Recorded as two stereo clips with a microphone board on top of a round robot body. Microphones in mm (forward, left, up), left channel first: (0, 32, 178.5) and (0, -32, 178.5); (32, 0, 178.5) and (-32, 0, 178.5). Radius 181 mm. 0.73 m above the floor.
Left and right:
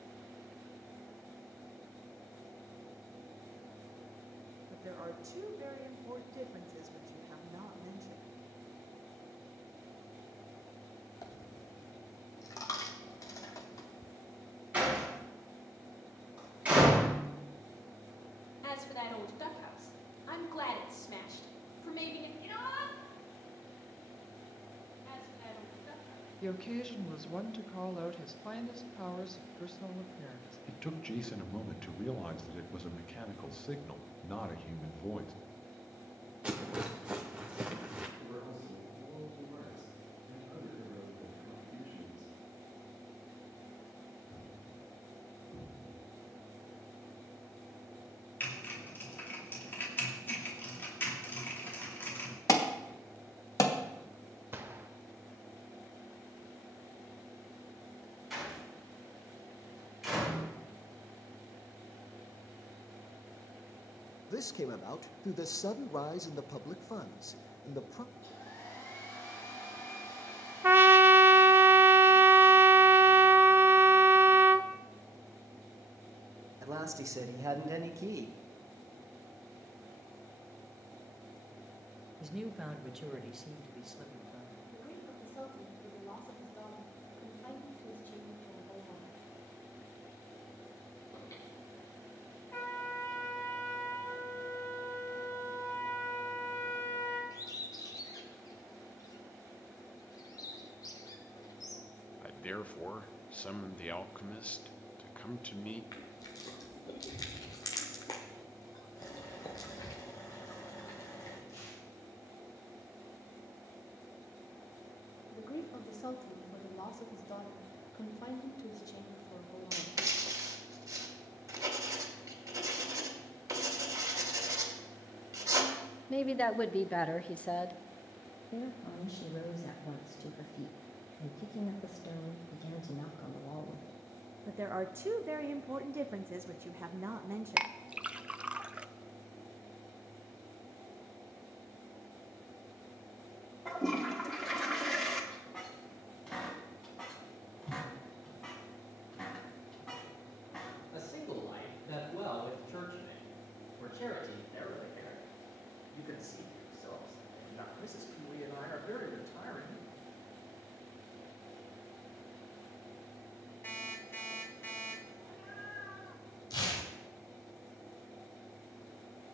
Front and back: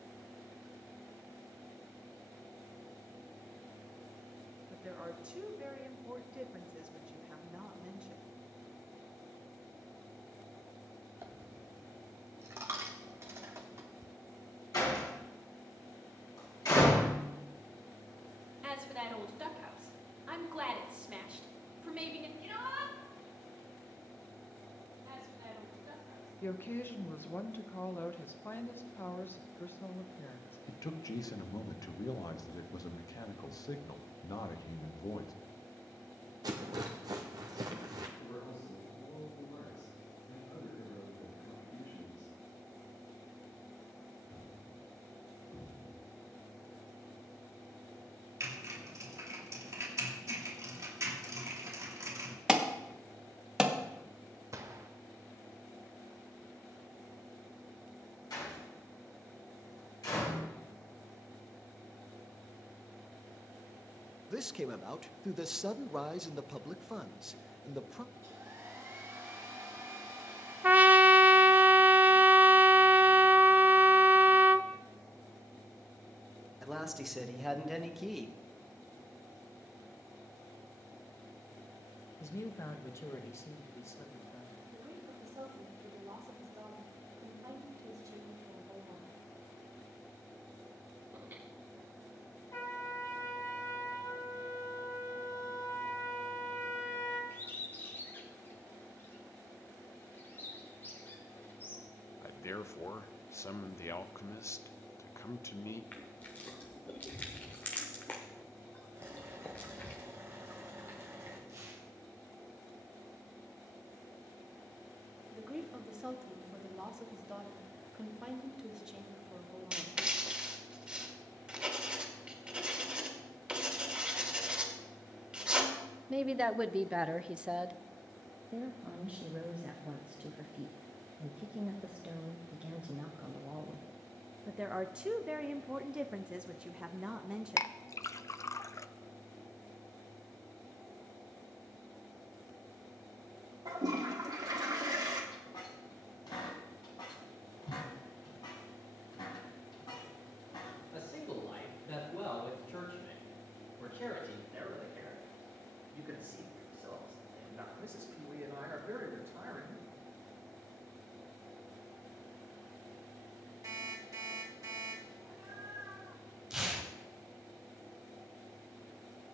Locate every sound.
4.7 s a woman speaking: 110° right, 1.5 m
11.2 s a dropped coin: 130° left, 0.6 m
14.7 s a door slam: 20° right, 5.5 m
18.6 s a woman speaking: 110° left, 2 m
22.4 s a shout: 120° left, 6 m
25.1 s a woman speaking: 155° left, 5 m
26.4 s a woman speaking: 20° left, 1.2 m
30.7 s a man speaking: 15° left, 1.1 m
36.4 s a rattle: 160° right, 0.8 m
38.2 s a man speaking: 15° right, 8 m
44.3 s a thud: 65° left, 4 m
48.4 s typing on a keyboard: 145° left, 3 m
52.5 s an alarm: 105° left, 1.6 m
54.5 s a gunshot: 145° right, 1.1 m
58.3 s a door slam: straight ahead, 6 m
64.3 s a man speaking: 100° left, 0.6 m
68.2 s a hair dryer: 135° left, 2.5 m
70.6 s a trumpet: 125° right, 0.7 m
76.6 s a man speaking: 95° right, 1.4 m
82.2 s a man speaking: 10° right, 1.5 m
84.7 s a woman speaking: 150° left, 3.5 m
91.1 s breathing: 125° left, 6.5 m
92.5 s a trumpet: 35° left, 3 m
97.3 s a bird: 60° left, 0.8 m
102.2 s a man speaking: 25° left, 0.7 m
105.9 s crushing: 65° left, 0.7 m
109.0 s boiling: 130° left, 2 m
111.5 s tearing paper: 135° left, 2.5 m
115.3 s a woman speaking: 100° left, 1.6 m
119.7 s writing: 105° right, 2 m
126.1 s a woman speaking: 130° left, 0.8 m
128.5 s a woman speaking: 110° left, 0.9 m
134.5 s a woman speaking: 115° right, 0.7 m
137.6 s a clink: 20° right, 0.6 m
143.7 s a toilet flushing: 175° left, 1.9 m
145.3 s a squeak: 10° left, 1.1 m
150.9 s a man speaking: 55° left, 4.5 m
154.5 s a man speaking: 115° left, 4.5 m
157.8 s a man speaking: 130° left, 4 m
163.6 s an alarm clock: 150° left, 3 m
165.2 s a cat meowing: 170° left, 7.5 m
166.5 s tearing paper: 100° left, 1.0 m